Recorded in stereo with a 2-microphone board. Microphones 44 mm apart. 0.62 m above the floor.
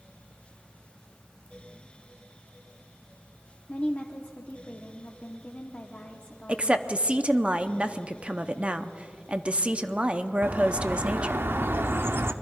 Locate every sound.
3.7 s a woman speaking: 30° left (ahead or behind), 0.8 m
6.5 s a woman speaking: 25° right (ahead or behind), 0.6 m
10.4 s a bird: 55° right (ahead or behind), 0.5 m